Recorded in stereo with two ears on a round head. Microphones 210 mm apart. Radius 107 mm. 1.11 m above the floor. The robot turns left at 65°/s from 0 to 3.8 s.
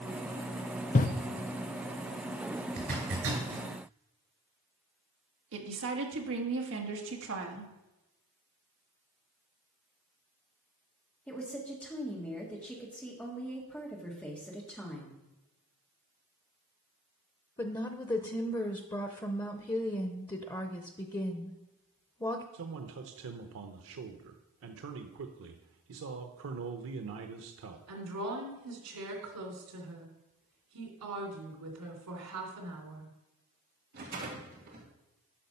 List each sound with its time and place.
0.9 s breathing: 30° left (ahead or behind), 0.5 m; by 1.1 s 35° left (ahead or behind), 0.5 m
2.8 s a zipper: 25° right (ahead or behind), 4.5 m; by 3.7 s 80° right, 4.5 m
5.5 s a woman speaking: 55° right (ahead or behind), 1.6 m
11.3 s a woman speaking: 5° left (ahead or behind), 1.8 m
17.6 s a woman speaking: 15° left (ahead or behind), 0.6 m
22.5 s a man speaking: 65° right (ahead or behind), 0.7 m
27.9 s a woman speaking: 85° right, 3 m
33.9 s a rattle: 35° right (ahead or behind), 1.5 m